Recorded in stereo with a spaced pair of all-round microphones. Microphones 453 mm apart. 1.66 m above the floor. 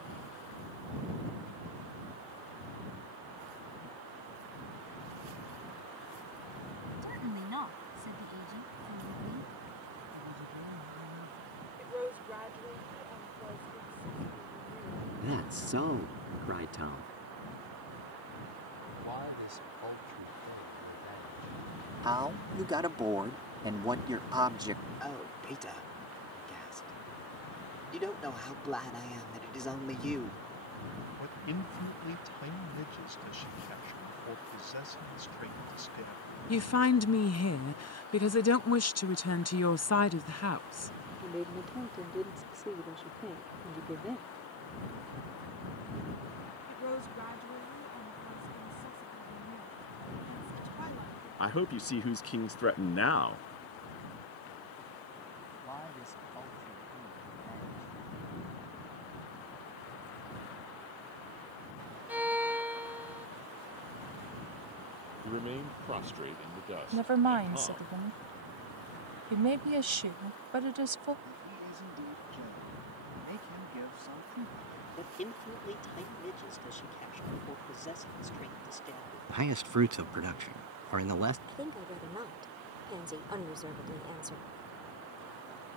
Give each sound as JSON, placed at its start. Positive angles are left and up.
{"t": 7.0, "sound": "a woman speaking", "side_deg": -55}
{"t": 10.1, "sound": "a man speaking", "side_deg": -85}
{"t": 11.8, "sound": "a woman speaking", "side_deg": -5}
{"t": 15.2, "sound": "a man speaking", "side_deg": -30}
{"t": 19.0, "sound": "a man speaking", "side_deg": -80}
{"t": 22.0, "sound": "a man speaking", "side_deg": -10}
{"t": 25.0, "sound": "a man speaking", "side_deg": 0}
{"t": 31.2, "sound": "a man speaking", "side_deg": 75}
{"t": 36.5, "sound": "a woman speaking", "side_deg": 35}
{"t": 41.2, "sound": "a woman speaking", "side_deg": 0}
{"t": 46.7, "sound": "a woman speaking", "side_deg": 40}
{"t": 51.4, "sound": "a man speaking", "side_deg": 30}
{"t": 55.6, "sound": "a man speaking", "side_deg": 5}
{"t": 62.1, "sound": "a violin", "side_deg": -5}
{"t": 65.2, "sound": "a man speaking", "side_deg": -15}
{"t": 66.9, "sound": "a woman speaking", "side_deg": -85}
{"t": 71.2, "sound": "a man speaking", "side_deg": -75}
{"t": 75.0, "sound": "a man speaking", "side_deg": 15}
{"t": 79.3, "sound": "a man speaking", "side_deg": -45}
{"t": 81.5, "sound": "a woman speaking", "side_deg": -10}